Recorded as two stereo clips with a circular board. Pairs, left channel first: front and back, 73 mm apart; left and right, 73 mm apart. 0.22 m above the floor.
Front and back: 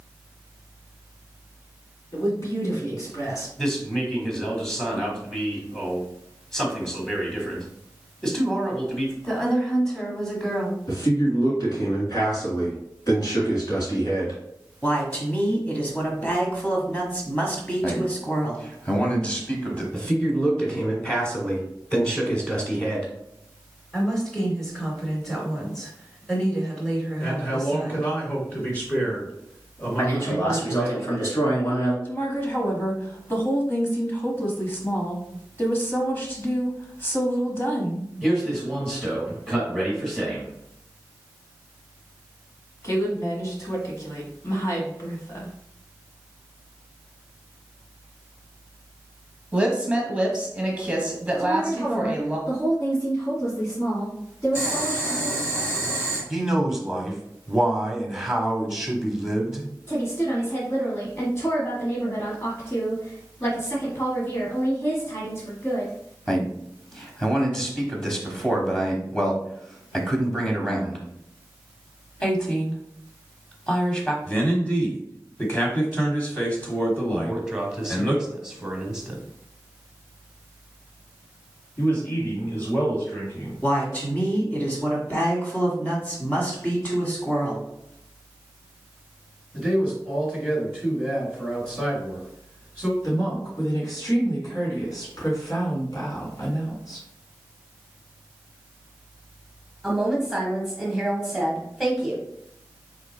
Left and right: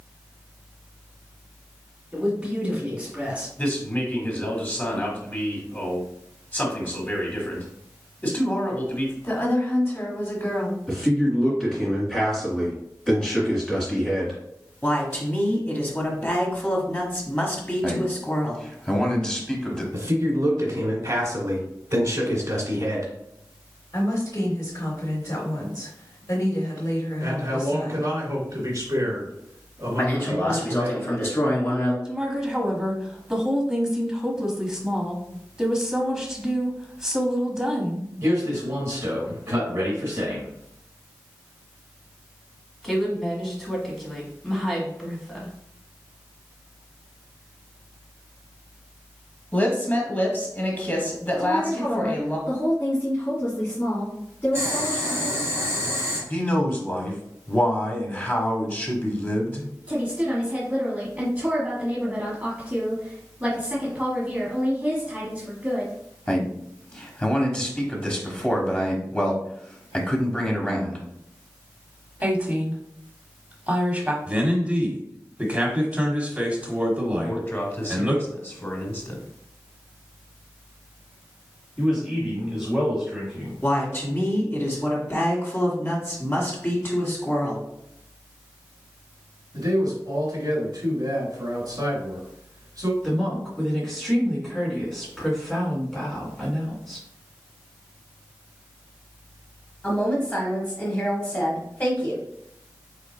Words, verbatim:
It was beautifully expressed. This making his eldest son out to be, oh, something so very different. It's too horrible to be... The other hunter was a girl. The figure looked at him impassively, then shook his dusty head. Why, to me, it is what a bag full of nuts must be to I, a squirrel. I wanted to speak of the... The figure looked at him impassively, then shook his dusty head. I must gain his confidence at once. Anita had laid her hand. And how long can I hope to be spared? Financial loss resulting from destroying one another. To Margaret, however, the whole thing seemed hopelessly small. There was so much to do, so little done. Here's this one stone, cut ready for setting. Caleb managed to articulate, "My Bertha." Lips met lips in a kiss that lasted for a long... The whole thing seemed hopelessly small. There was so much... He knows life, why and how it should be lived. Teddy stood on his head literally and tore about the neighborhood on Octu like the second Paul Revere, only his tidings were good. I, I wanted to speak of this before, but I, well, I couldn't bring it around. eighteen. Irish back. Then indeed, the captive turned his face toward the light Ford dropped his and looked this for an instant. He was eating as well as drinking. Why, to me, it is what a bag full of nuts must be to a squirrel. The day was altogether too bad for outside work. So the monk, with an extremely courteous, profound bow, announced. A moment's silence, and Harold said, "Thank you."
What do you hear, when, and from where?
2.1 s a man speaking: 20° right, 2.5 m
3.6 s a man speaking: 75° left, 1.6 m
9.2 s a woman speaking: 75° left, 1.8 m
10.9 s a man speaking: 10° left, 3 m
14.8 s a woman speaking: 50° left, 1.2 m
17.8 s a man speaking: 30° left, 1.1 m
19.9 s a man speaking: 70° right, 1.7 m
23.9 s a woman speaking: 80° left, 2.5 m
27.2 s a man speaking: 65° right, 2.5 m
30.0 s a man speaking: 40° left, 1.8 m
32.0 s a woman speaking: 15° right, 1.1 m
38.2 s a man speaking: 75° right, 1.9 m
42.8 s a woman speaking: 5° left, 1.8 m
49.5 s a woman speaking: 120° left, 1.3 m
51.4 s a woman speaking: 35° left, 2.0 m
54.5 s boiling: 45° right, 2.5 m
56.3 s a man speaking: 100° left, 1.0 m
59.9 s a woman speaking: 30° right, 1.4 m
66.3 s a man speaking: 65° left, 1.0 m
72.2 s a woman speaking: 60° right, 1.0 m
74.2 s a man speaking: 40° right, 1.3 m
77.2 s a man speaking: 105° left, 1.2 m
81.8 s a man speaking: 15° right, 1.7 m
83.6 s a woman speaking: 55° left, 2.0 m
89.5 s a man speaking: 80° right, 3 m
93.0 s a woman speaking: 10° left, 3 m
99.8 s a woman speaking: 100° left, 1.3 m